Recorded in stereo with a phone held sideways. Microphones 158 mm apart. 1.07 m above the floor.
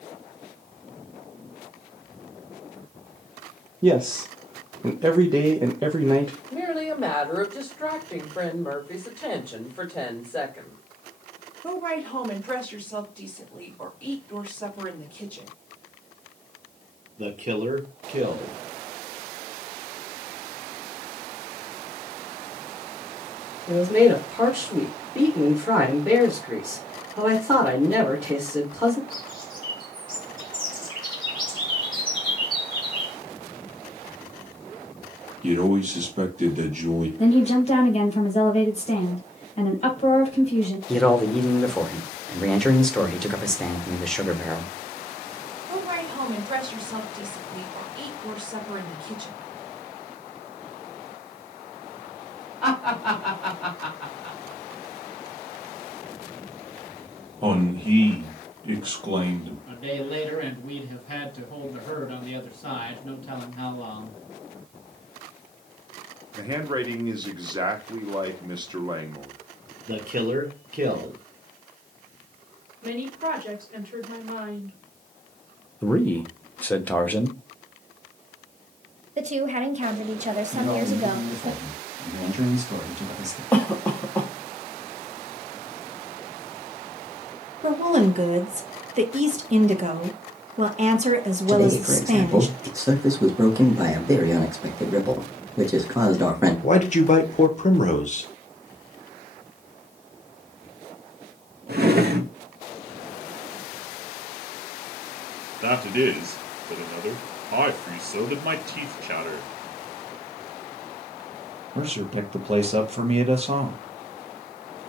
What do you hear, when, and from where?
3.8 s a man speaking: 25° right (ahead or behind), 0.5 m
6.5 s a woman speaking: 10° left (ahead or behind), 2.5 m
11.6 s a woman speaking: 10° left (ahead or behind), 1.8 m
17.2 s a man speaking: 45° right (ahead or behind), 0.9 m
23.7 s a man speaking: 10° right (ahead or behind), 0.9 m
29.1 s a bird: 30° left (ahead or behind), 2.5 m
35.4 s a man speaking: 45° right (ahead or behind), 1.3 m
37.2 s a woman speaking: 40° left (ahead or behind), 1.1 m
40.9 s a man speaking: 5° left (ahead or behind), 0.8 m
45.7 s a woman speaking: 30° right (ahead or behind), 1.2 m
52.6 s laughter: centre (ahead or behind), 2.0 m
57.4 s a man speaking: 30° right (ahead or behind), 1.3 m
59.7 s a man speaking: 35° left (ahead or behind), 1.9 m
66.4 s a man speaking: 25° right (ahead or behind), 0.7 m
69.9 s a man speaking: 55° right (ahead or behind), 0.8 m
72.8 s a woman speaking: 55° right (ahead or behind), 1.2 m
75.8 s a man speaking: 10° left (ahead or behind), 0.5 m
79.2 s a woman speaking: 45° right (ahead or behind), 0.5 m
80.5 s a man speaking: 45° right (ahead or behind), 1.3 m
83.5 s a cough: 10° left (ahead or behind), 0.8 m
87.6 s a woman speaking: 45° right (ahead or behind), 0.7 m
91.5 s a man speaking: 20° right (ahead or behind), 0.9 m
96.6 s a man speaking: 45° left (ahead or behind), 0.7 m
101.7 s a drawer: 75° right (ahead or behind), 0.6 m
105.6 s a man speaking: 70° right (ahead or behind), 0.6 m
111.8 s a man speaking: 40° right (ahead or behind), 0.7 m